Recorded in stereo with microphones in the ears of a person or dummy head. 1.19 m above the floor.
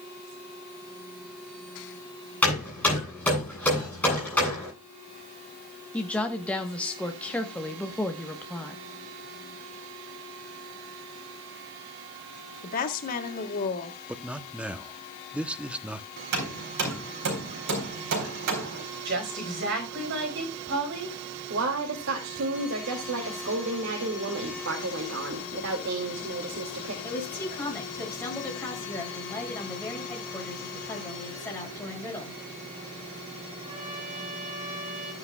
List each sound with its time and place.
2.4 s hammering: 5° left (ahead or behind), 9.5 m
5.9 s a woman speaking: 5° left (ahead or behind), 1.2 m
12.6 s a woman speaking: 50° left (ahead or behind), 2.0 m
14.1 s a man speaking: 10° right (ahead or behind), 0.8 m
16.3 s hammering: 65° right (ahead or behind), 4.5 m
19.1 s a woman speaking: 65° right (ahead or behind), 5.5 m
21.5 s a woman speaking: 70° right (ahead or behind), 2.5 m
27.0 s a woman speaking: 10° left (ahead or behind), 7.5 m
33.6 s a trumpet: 40° right (ahead or behind), 3.5 m